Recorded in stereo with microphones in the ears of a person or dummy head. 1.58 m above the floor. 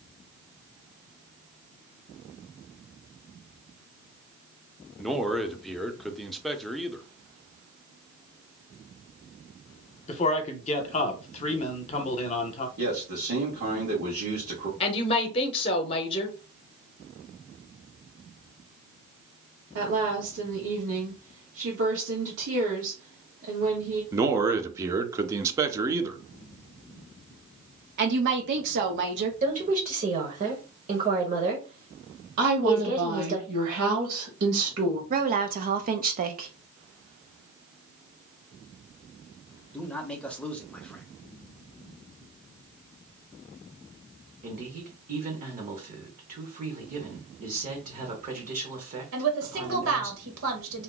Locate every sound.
5.0 s a man speaking: centre (ahead or behind), 0.5 m
10.1 s a man speaking: 35° left (ahead or behind), 0.9 m
12.8 s a man speaking: 55° right (ahead or behind), 1.4 m
14.8 s a woman speaking: 30° left (ahead or behind), 0.8 m
19.8 s a woman speaking: 65° right (ahead or behind), 1.2 m
24.1 s a man speaking: 20° right (ahead or behind), 0.5 m
28.0 s a woman speaking: 55° right (ahead or behind), 0.8 m
29.4 s a woman speaking: 40° right (ahead or behind), 1.2 m
32.4 s a woman speaking: 75° right (ahead or behind), 1.4 m
35.1 s a woman speaking: 40° right (ahead or behind), 0.5 m
39.7 s a man speaking: 10° left (ahead or behind), 0.8 m
44.4 s a man speaking: 40° right (ahead or behind), 1.1 m
49.1 s a woman speaking: 80° right, 1.3 m